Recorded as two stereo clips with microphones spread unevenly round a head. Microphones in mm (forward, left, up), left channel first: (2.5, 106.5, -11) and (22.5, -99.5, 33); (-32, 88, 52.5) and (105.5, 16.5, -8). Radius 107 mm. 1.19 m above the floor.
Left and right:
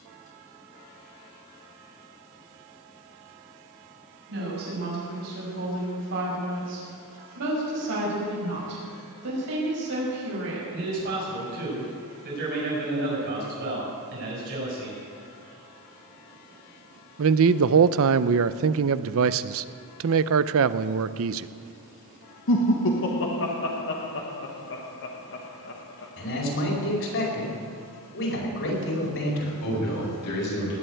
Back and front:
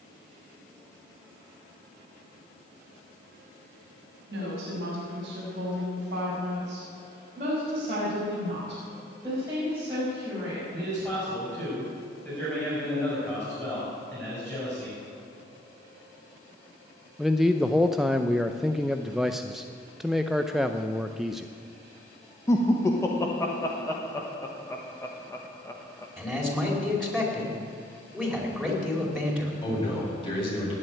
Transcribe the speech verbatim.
No, said Monte Cristo, holding the five notes. Most decidedly not. The thing is so curious. And it is possible, too, that there may have been another cause as well, and that is jealousy. But indeed, the whole time we are thinking of devices to make our traveling work easier. And as might be expected, we had a great deal of banter. Oh no, there is no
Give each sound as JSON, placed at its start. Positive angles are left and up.
{"t": 4.3, "sound": "a woman speaking", "azimuth_deg": -60, "distance_m": 5.5}
{"t": 10.7, "sound": "a man speaking", "azimuth_deg": -125, "distance_m": 6.5}
{"t": 17.2, "sound": "a man speaking", "azimuth_deg": -115, "distance_m": 0.6}
{"t": 22.5, "sound": "laughter", "azimuth_deg": 75, "distance_m": 1.3}
{"t": 26.2, "sound": "a man speaking", "azimuth_deg": 65, "distance_m": 5.0}
{"t": 29.6, "sound": "a man speaking", "azimuth_deg": 95, "distance_m": 8.0}